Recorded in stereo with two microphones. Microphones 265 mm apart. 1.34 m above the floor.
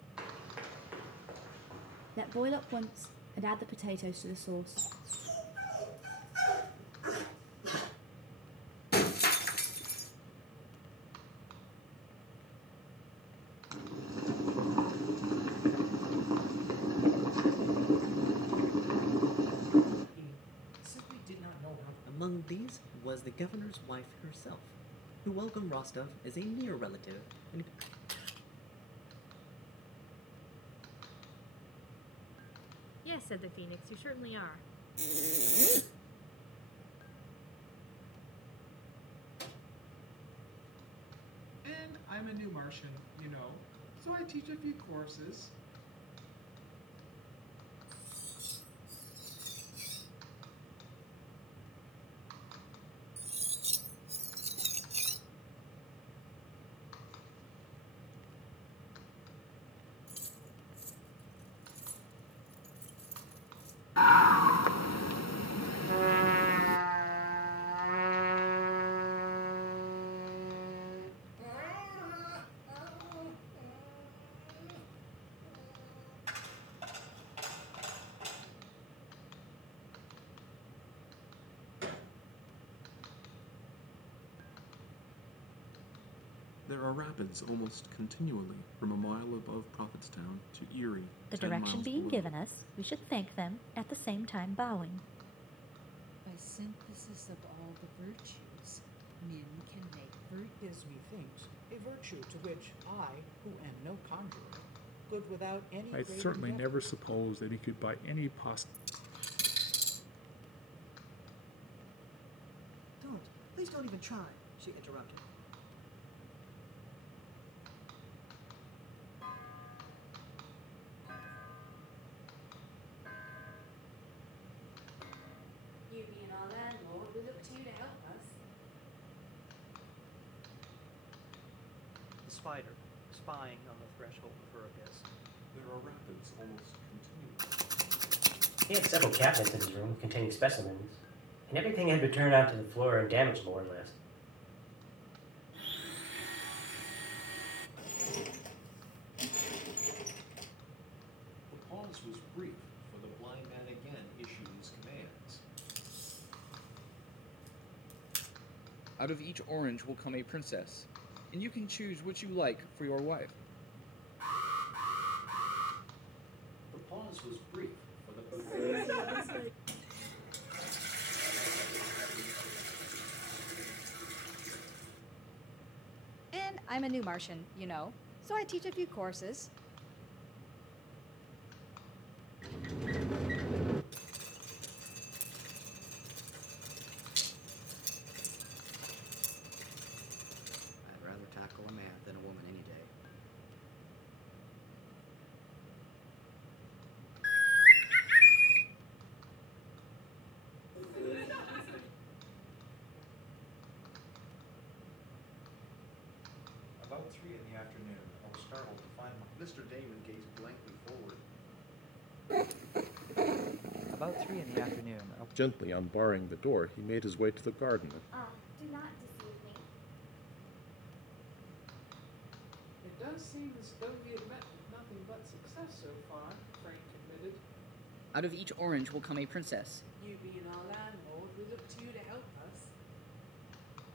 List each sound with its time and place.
0.2 s running footsteps: 5° right (ahead or behind), 3.5 m; by 2.8 s 10° right (ahead or behind), 5.5 m
2.2 s a woman speaking: 40° right (ahead or behind), 0.8 m
4.8 s a dog barking: 60° right (ahead or behind), 4.5 m
8.9 s breaking glass: 35° left (ahead or behind), 1.0 m
13.7 s boiling: 15° right (ahead or behind), 2.5 m
20.1 s a man speaking: 30° right (ahead or behind), 6 m
22.1 s a man speaking: 40° left (ahead or behind), 1.3 m
27.8 s a camera shutter: 55° right (ahead or behind), 1.3 m
33.0 s a woman speaking: 55° left (ahead or behind), 0.7 m
35.0 s a zipper: 25° right (ahead or behind), 0.9 m
39.4 s a microwave: 40° left (ahead or behind), 2.5 m
41.6 s a woman speaking: 75° right (ahead or behind), 3 m
47.9 s cutlery clinking: 5° right (ahead or behind), 8 m
53.2 s cutlery clinking: 25° right (ahead or behind), 0.5 m
60.1 s keys jangling: 20° left (ahead or behind), 1.8 m
64.0 s a scream: 75° left (ahead or behind), 0.8 m
65.9 s a trumpet: 35° right (ahead or behind), 1.6 m
71.4 s crying: 30° left (ahead or behind), 4 m
76.3 s a dropped coin: 25° right (ahead or behind), 3.5 m
81.8 s a gunshot: 50° right (ahead or behind), 1.3 m
86.7 s a man speaking: 65° left (ahead or behind), 0.8 m
91.3 s a woman speaking: 5° left (ahead or behind), 0.9 m
96.2 s a woman speaking: 35° right (ahead or behind), 1.1 m
100.6 s a woman speaking: 30° right (ahead or behind), 1.7 m
105.9 s a man speaking: 50° left (ahead or behind), 0.5 m
108.7 s a dropped coin: 50° right (ahead or behind), 6 m
113.0 s a man speaking: 75° right (ahead or behind), 1.7 m
119.2 s a clunk: centre (ahead or behind), 7 m
125.9 s a woman speaking: 35° right (ahead or behind), 6.5 m
132.2 s a man speaking: 5° right (ahead or behind), 1.6 m
135.5 s a man speaking: 5° right (ahead or behind), 5.5 m
137.4 s scissors: 15° right (ahead or behind), 0.5 m
138.7 s a man speaking: 5° right (ahead or behind), 7.5 m
145.5 s a blender: 45° right (ahead or behind), 1.0 m
147.8 s dishes clattering: 30° left (ahead or behind), 0.7 m
151.4 s a man speaking: centre (ahead or behind), 7 m
155.6 s tape being pulled: 50° right (ahead or behind), 2.5 m
159.0 s a man speaking: 35° left (ahead or behind), 0.6 m
164.2 s an alarm: 5° right (ahead or behind), 8 m
166.6 s a man speaking: 5° left (ahead or behind), 8 m
168.3 s laughter: 10° right (ahead or behind), 0.6 m
169.7 s a toilet flushing: 40° right (ahead or behind), 1.9 m
176.3 s a woman speaking: centre (ahead or behind), 0.8 m
182.4 s a sliding door: centre (ahead or behind), 0.7 m
183.9 s dripping: 45° right (ahead or behind), 5 m
190.8 s a man speaking: 70° right (ahead or behind), 1.4 m
197.2 s a bird: 45° left (ahead or behind), 0.7 m
200.8 s laughter: 65° left (ahead or behind), 1.5 m
206.8 s a man speaking: centre (ahead or behind), 8 m
209.3 s a man speaking: centre (ahead or behind), 6.5 m
212.3 s a cat meowing: 35° right (ahead or behind), 0.7 m
213.9 s a man speaking: 5° right (ahead or behind), 0.8 m
215.4 s a man speaking: 45° left (ahead or behind), 0.6 m
218.1 s a woman speaking: 15° left (ahead or behind), 8.5 m
222.8 s a woman speaking: 15° right (ahead or behind), 5 m
228.1 s a man speaking: 45° right (ahead or behind), 0.7 m
230.0 s a woman speaking: 35° right (ahead or behind), 5 m